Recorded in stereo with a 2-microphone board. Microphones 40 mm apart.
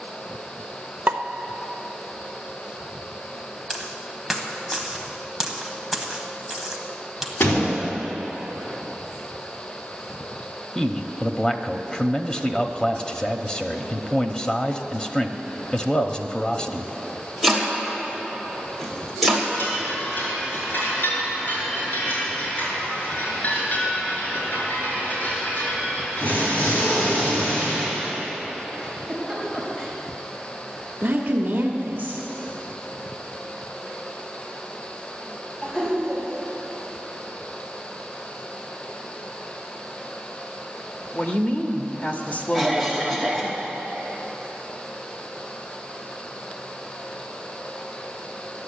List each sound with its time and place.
1.1 s a pop: 45° right (ahead or behind), 0.8 m
3.7 s a dropped coin: 10° right (ahead or behind), 1.4 m
7.4 s a door slam: 45° left (ahead or behind), 4 m
10.8 s a man speaking: 20° left (ahead or behind), 0.7 m
17.4 s chopping: 5° right (ahead or behind), 3 m
19.5 s a chime: 45° left (ahead or behind), 5.5 m
26.2 s an explosion: 35° left (ahead or behind), 6 m
28.8 s a giggle: centre (ahead or behind), 3.5 m
31.0 s a woman speaking: 55° right (ahead or behind), 1.4 m
35.6 s laughter: 15° right (ahead or behind), 3.5 m
41.1 s a woman speaking: 40° left (ahead or behind), 1.2 m
42.5 s a cough: 5° right (ahead or behind), 0.9 m